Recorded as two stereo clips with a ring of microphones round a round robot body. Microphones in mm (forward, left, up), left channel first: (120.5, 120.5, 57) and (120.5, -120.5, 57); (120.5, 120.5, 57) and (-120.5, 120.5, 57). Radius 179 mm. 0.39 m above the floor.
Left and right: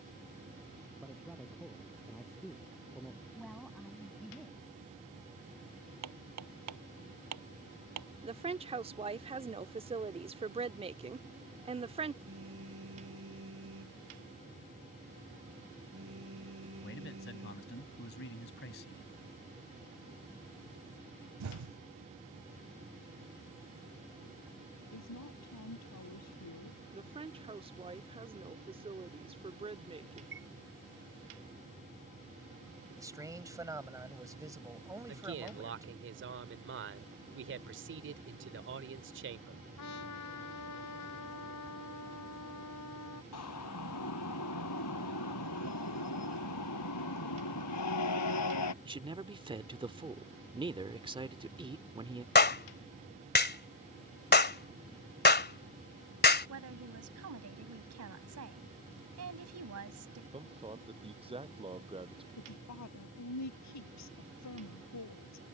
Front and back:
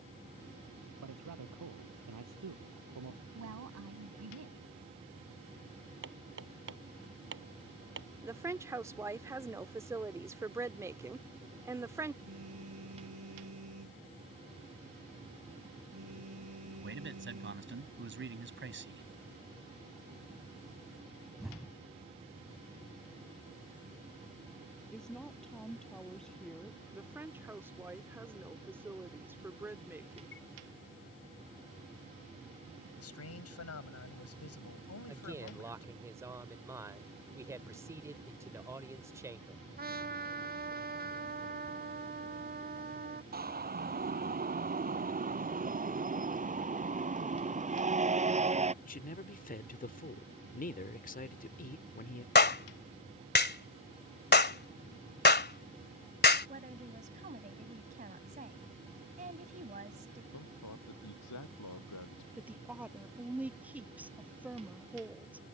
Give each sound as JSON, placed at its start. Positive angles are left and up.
{"t": 1.0, "sound": "a man speaking", "azimuth_deg": 180}
{"t": 3.4, "sound": "a woman speaking", "azimuth_deg": 180}
{"t": 6.0, "sound": "hammering", "azimuth_deg": -120}
{"t": 8.2, "sound": "a woman speaking", "azimuth_deg": -115}
{"t": 12.2, "sound": "a phone buzzing", "azimuth_deg": -140}
{"t": 16.8, "sound": "a man speaking", "azimuth_deg": 145}
{"t": 21.4, "sound": "an explosion", "azimuth_deg": -90}
{"t": 24.9, "sound": "a woman speaking", "azimuth_deg": 85}
{"t": 26.9, "sound": "a woman speaking", "azimuth_deg": -110}
{"t": 30.3, "sound": "a chime", "azimuth_deg": -55}
{"t": 33.0, "sound": "a man speaking", "azimuth_deg": -15}
{"t": 35.1, "sound": "a man speaking", "azimuth_deg": -105}
{"t": 39.8, "sound": "a trumpet", "azimuth_deg": 130}
{"t": 43.3, "sound": "a siren", "azimuth_deg": 130}
{"t": 48.9, "sound": "a man speaking", "azimuth_deg": -30}
{"t": 52.4, "sound": "a clap", "azimuth_deg": 45}
{"t": 56.5, "sound": "a woman speaking", "azimuth_deg": -115}
{"t": 60.3, "sound": "a man speaking", "azimuth_deg": -20}
{"t": 62.4, "sound": "a woman speaking", "azimuth_deg": 95}